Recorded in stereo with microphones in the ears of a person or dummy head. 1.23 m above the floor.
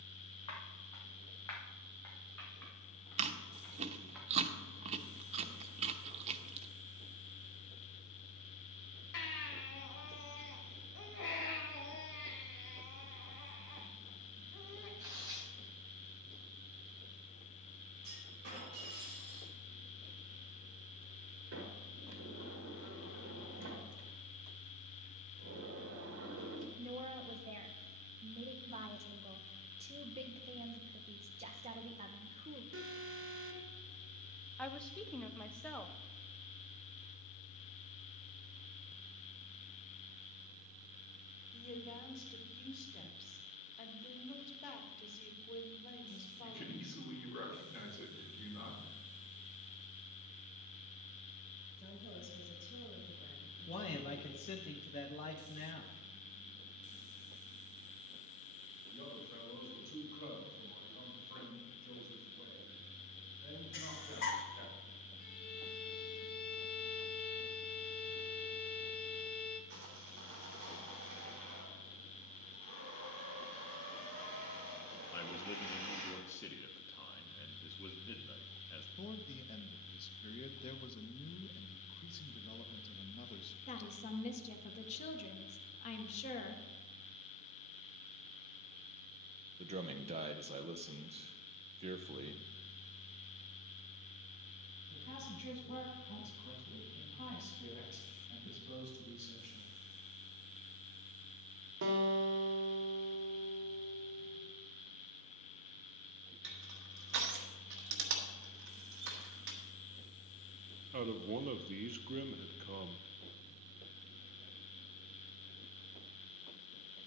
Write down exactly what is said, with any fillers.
Nora was there, made it by a table, two big pans of cookies just out of the oven, cooling. I was speaking of myself. He advanced a few steps and then looked back to see if Gwynplaine was following. You can easily recognize it, could you not? Donkelos was a tiller of the Glen. Why am I consenting to that life now? The other fellows were too clever for my young friend Joseph Wade, and knocked out the captain. I was living in New York City at the time, and this was midnight. As toward the end of this period, there was a new and increasing development of another spirit. That is some mischief of the children's, I am sure. The drumming died as I listened, fearfully. The passengers were, consequently, in high spirits and disposed to be social. Out of one of these, Grim had come.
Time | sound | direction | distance
0.5 | footsteps | 35° left (ahead or behind) | 4.5 m
3.2 | chewing | 35° right (ahead or behind) | 0.8 m
9.1 | a baby crying | 65° left (ahead or behind) | 2.5 m
15.0 | tearing paper | 15° right (ahead or behind) | 3 m
18.0 | a clunk | 50° right (ahead or behind) | 4.5 m
21.5 | a sliding door | 65° right (ahead or behind) | 1.8 m
26.8 | a woman speaking | 30° right (ahead or behind) | 1.1 m
32.7 | an alarm | 65° right (ahead or behind) | 1.7 m
34.6 | a woman speaking | 5° left (ahead or behind) | 0.9 m
41.5 | a woman speaking | 45° left (ahead or behind) | 2.5 m
46.4 | a man speaking | 50° left (ahead or behind) | 5 m
51.8 | a woman speaking | 45° left (ahead or behind) | 5 m
53.7 | a man speaking | 35° left (ahead or behind) | 1.0 m
58.9 | a man speaking | 40° left (ahead or behind) | 5.5 m
63.7 | breathing | 70° left (ahead or behind) | 2.5 m
65.2 | a violin | 50° left (ahead or behind) | 1.2 m
69.7 | sawing | 45° right (ahead or behind) | 3.5 m
75.1 | a man speaking | 15° left (ahead or behind) | 0.9 m
79.0 | a man speaking | 30° left (ahead or behind) | 0.9 m
83.7 | a woman speaking | 35° left (ahead or behind) | 1.1 m
89.6 | a man speaking | 30° right (ahead or behind) | 0.7 m
94.9 | a woman speaking | 45° left (ahead or behind) | 6 m
101.8 | a guitar | 65° right (ahead or behind) | 1.6 m
106.4 | crushing | 65° right (ahead or behind) | 1.3 m
110.9 | a man speaking | 45° right (ahead or behind) | 0.6 m